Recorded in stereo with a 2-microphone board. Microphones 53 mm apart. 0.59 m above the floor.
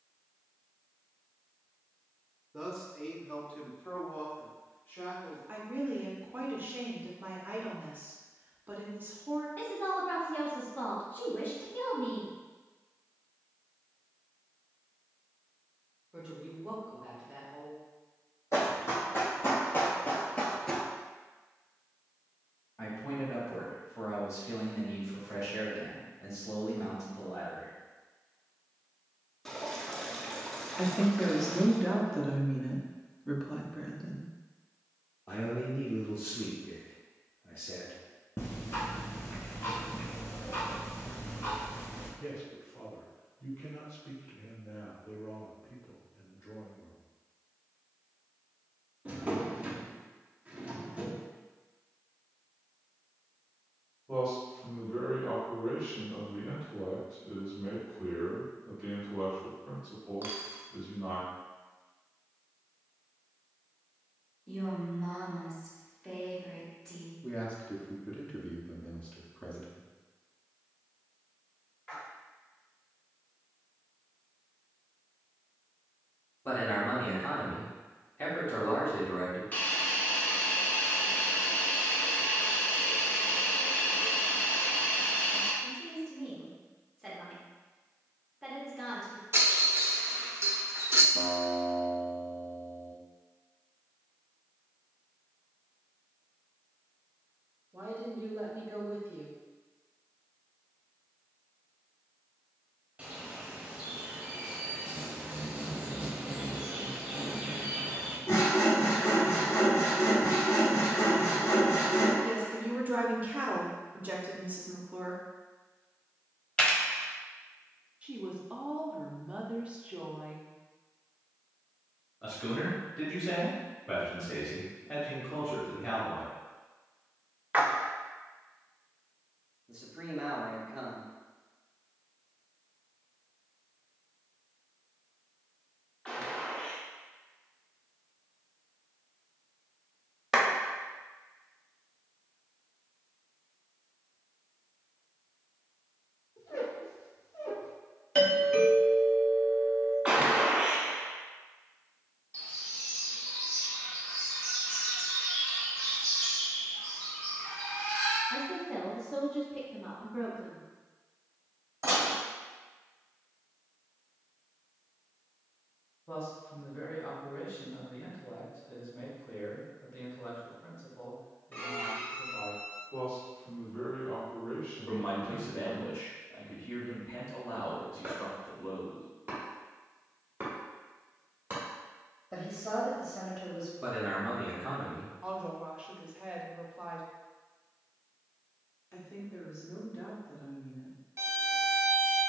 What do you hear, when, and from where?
2.5 s a man speaking: 5° right (ahead or behind), 0.6 m; by 5.4 s 35° left (ahead or behind), 1.4 m
5.5 s a woman speaking: 35° right (ahead or behind), 0.6 m
9.6 s a woman speaking: 35° left (ahead or behind), 0.8 m
16.1 s a woman speaking: 20° right (ahead or behind), 1.2 m
18.5 s running footsteps: 55° left (ahead or behind), 1.7 m; by 20.9 s centre (ahead or behind), 0.7 m
22.8 s a man speaking: 65° left (ahead or behind), 1.7 m
29.4 s dripping: 10° left (ahead or behind), 0.5 m
30.8 s a woman speaking: 5° left (ahead or behind), 0.6 m
35.3 s a man speaking: 40° left (ahead or behind), 1.1 m
38.4 s ticking: 55° left (ahead or behind), 1.2 m
42.2 s a man speaking: 55° left (ahead or behind), 1.4 m
49.0 s a drawer: 25° right (ahead or behind), 0.6 m
54.1 s a man speaking: 20° right (ahead or behind), 1.7 m
60.2 s a dropped coin: 50° right (ahead or behind), 0.7 m
64.5 s a woman speaking: 5° left (ahead or behind), 1.3 m
67.2 s a man speaking: 20° left (ahead or behind), 0.7 m
71.9 s a splash: 20° left (ahead or behind), 2.0 m
76.5 s a man speaking: 40° left (ahead or behind), 1.1 m
79.5 s a hiss: 35° left (ahead or behind), 0.6 m
85.6 s a woman speaking: 5° left (ahead or behind), 1.2 m
89.3 s a rattle: 50° right (ahead or behind), 0.7 m
91.2 s a guitar: centre (ahead or behind), 1.4 m
97.7 s a woman speaking: 50° right (ahead or behind), 0.8 m
103.0 s a bird: 20° right (ahead or behind), 1.0 m
108.3 s sawing: 60° left (ahead or behind), 1.0 m
112.2 s a woman speaking: 30° right (ahead or behind), 0.6 m
116.6 s a camera shutter: 25° left (ahead or behind), 0.9 m
118.0 s a woman speaking: 20° right (ahead or behind), 0.6 m
122.2 s a man speaking: 20° left (ahead or behind), 1.3 m
127.5 s a splash: 30° right (ahead or behind), 0.6 m
129.7 s a man speaking: 15° right (ahead or behind), 0.7 m
136.1 s a gunshot: 15° left (ahead or behind), 0.7 m
140.3 s a clap: 5° right (ahead or behind), 0.8 m
146.4 s a squeak: 80° left, 0.7 m
148.2 s a doorbell: 15° left (ahead or behind), 1.2 m
150.1 s a gunshot: 15° right (ahead or behind), 0.8 m
152.3 s a bird: 40° left (ahead or behind), 1.1 m
158.3 s a woman speaking: 10° left (ahead or behind), 0.6 m
161.8 s dishes clattering: 60° right (ahead or behind), 1.3 m
166.1 s a man speaking: 50° left (ahead or behind), 1.6 m
171.5 s a violin: 40° left (ahead or behind), 1.0 m
172.9 s a man speaking: 20° left (ahead or behind), 1.4 m
174.9 s a man speaking: 60° left (ahead or behind), 1.7 m
178.0 s chopping: 35° right (ahead or behind), 1.2 m
182.3 s a woman speaking: 10° left (ahead or behind), 0.7 m
183.8 s a man speaking: 15° right (ahead or behind), 0.7 m
185.2 s a woman speaking: 20° right (ahead or behind), 0.6 m
188.9 s a woman speaking: 50° left (ahead or behind), 1.4 m
191.2 s a violin: 60° right (ahead or behind), 0.6 m